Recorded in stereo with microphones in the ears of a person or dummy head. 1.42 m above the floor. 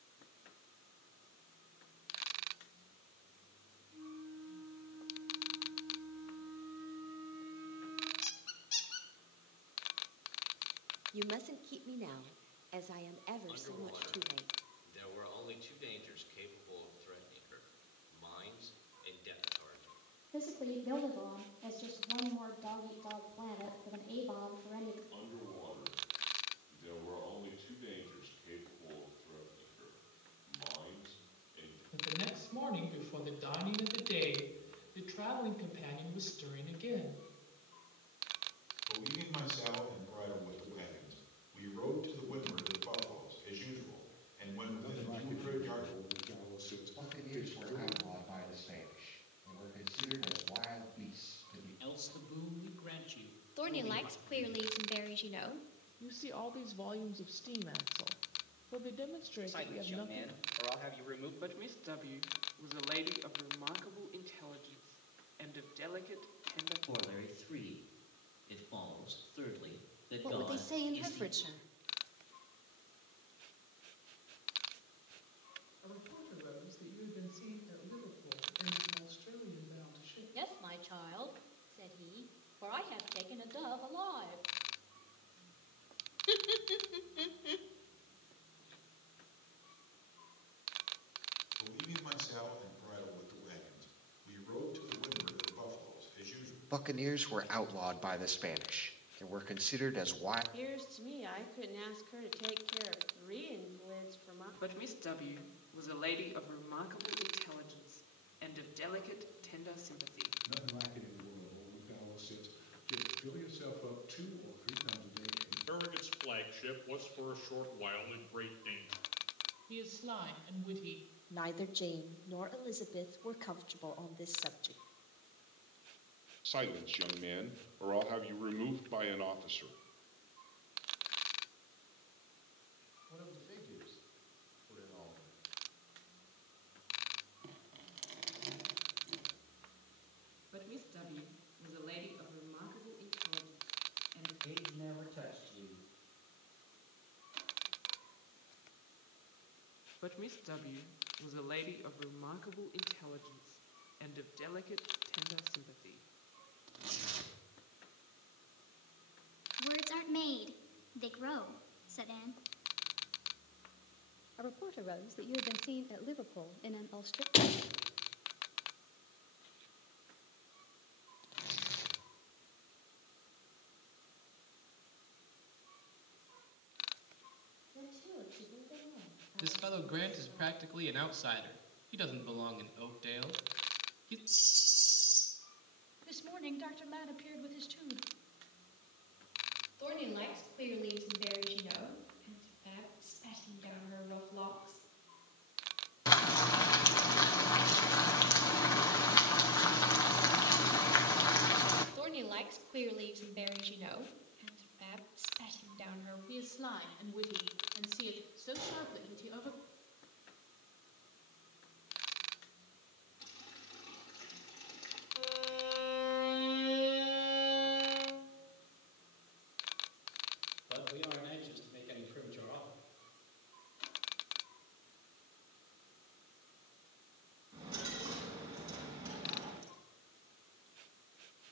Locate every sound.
3.9 s a flute: 15° right (ahead or behind), 1.6 m
8.2 s a squeak: 75° left (ahead or behind), 1.7 m
11.1 s a woman speaking: 50° right (ahead or behind), 0.7 m
13.5 s a man speaking: 65° left (ahead or behind), 2.5 m
20.3 s a woman speaking: 10° left (ahead or behind), 2.5 m
25.1 s a man speaking: 30° left (ahead or behind), 8 m
31.9 s a woman speaking: 50° left (ahead or behind), 5.5 m
38.9 s a man speaking: 15° left (ahead or behind), 7 m
44.8 s a man speaking: 25° left (ahead or behind), 2.5 m
47.0 s a man speaking: 5° left (ahead or behind), 7 m
51.8 s a man speaking: 90° left, 1.9 m
53.6 s a woman speaking: 45° left (ahead or behind), 1.1 m
56.0 s a woman speaking: 15° left (ahead or behind), 0.6 m
59.5 s a man speaking: 15° left (ahead or behind), 1.8 m
61.4 s a woman speaking: 15° right (ahead or behind), 1.5 m
66.9 s a man speaking: 45° left (ahead or behind), 2.5 m
70.2 s a woman speaking: 20° right (ahead or behind), 0.9 m
75.8 s a woman speaking: 80° left, 5.5 m
80.3 s a woman speaking: 20° right (ahead or behind), 1.5 m
86.3 s laughter: 65° left (ahead or behind), 0.9 m
91.6 s a man speaking: 90° left, 6 m
96.7 s a man speaking: 5° right (ahead or behind), 1.0 m
100.5 s a woman speaking: centre (ahead or behind), 1.6 m
104.6 s a woman speaking: 65° left (ahead or behind), 1.7 m
110.5 s a man speaking: 65° left (ahead or behind), 7 m
115.7 s a man speaking: 45° left (ahead or behind), 1.7 m
119.7 s a woman speaking: 40° right (ahead or behind), 1.4 m
121.3 s a woman speaking: 20° left (ahead or behind), 0.9 m
126.5 s a man speaking: 35° right (ahead or behind), 1.1 m
133.1 s a man speaking: 5° left (ahead or behind), 5.5 m
137.4 s dripping: 40° right (ahead or behind), 1.6 m
140.5 s a woman speaking: 35° right (ahead or behind), 2 m
144.4 s a man speaking: 10° right (ahead or behind), 4.5 m
150.0 s a woman speaking: 75° left (ahead or behind), 0.7 m
156.7 s tearing paper: 30° right (ahead or behind), 1.2 m
159.6 s a woman speaking: 65° left (ahead or behind), 1.0 m
164.4 s a woman speaking: 30° left (ahead or behind), 0.5 m
167.3 s a door slam: 35° left (ahead or behind), 0.5 m
171.2 s tearing paper: 15° left (ahead or behind), 1.1 m
177.7 s a woman speaking: 20° left (ahead or behind), 6 m
179.4 s a man speaking: 80° right, 1.1 m
184.3 s a rattle: 15° left (ahead or behind), 1.7 m
186.1 s a woman speaking: centre (ahead or behind), 1.3 m
189.8 s a woman speaking: 45° left (ahead or behind), 7 m
196.1 s frying: 20° left (ahead or behind), 0.7 m
201.9 s a woman speaking: 35° right (ahead or behind), 1.5 m
206.3 s a woman speaking: 20° left (ahead or behind), 2.5 m
208.6 s a gunshot: 20° right (ahead or behind), 3 m
213.2 s a running tap: 25° left (ahead or behind), 3 m
215.2 s a violin: 85° left, 3.5 m
220.7 s a man speaking: 60° left (ahead or behind), 6.5 m
227.5 s a dropped coin: 20° right (ahead or behind), 3.5 m